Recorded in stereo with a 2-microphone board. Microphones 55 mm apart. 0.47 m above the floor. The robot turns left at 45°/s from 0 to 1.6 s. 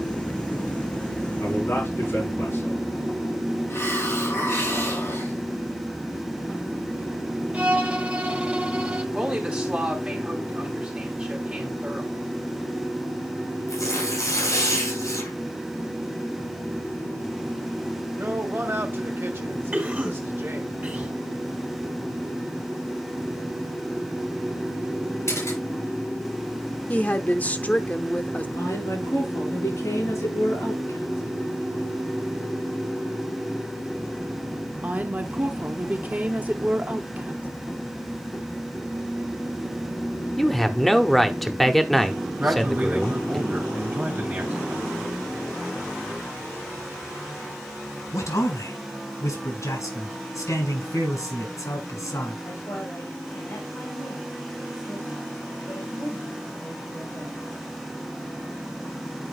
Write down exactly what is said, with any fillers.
I will not defend myself. Only the Slav may hope to understand Chopin thoroughly. Go run out to the kitchen and see Missus James. He had been stricken with a... I, my co-father, became, as it were, outcast. I, my co-father, became, as it were, outcast. You have no right to beg at night, said the groom. What are they? Whispered Jasper, standing fearlessly at Sarka's side.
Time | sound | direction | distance
1.4 | a man speaking | 60° left (ahead or behind) | 5 m
3.7 | a hiss | 50° left (ahead or behind) | 4 m
7.5 | a violin | 25° right (ahead or behind) | 0.8 m
9.2 | a woman speaking | 15° right (ahead or behind) | 3.5 m
13.7 | tearing paper | 80° left | 6 m
18.2 | a man speaking | 40° right (ahead or behind) | 1.3 m
19.7 | a cough | 30° right (ahead or behind) | 3 m
25.3 | a camera shutter | 55° left (ahead or behind) | 5 m
26.9 | a woman speaking | 30° left (ahead or behind) | 0.8 m
28.6 | a woman speaking | 55° left (ahead or behind) | 6.5 m
34.8 | a woman speaking | 30° right (ahead or behind) | 1.0 m
40.4 | a man speaking | 5° left (ahead or behind) | 0.9 m
42.4 | a man speaking | 35° right (ahead or behind) | 3 m
48.1 | a man speaking | 70° left (ahead or behind) | 3 m
52.4 | a woman speaking | 60° left (ahead or behind) | 3 m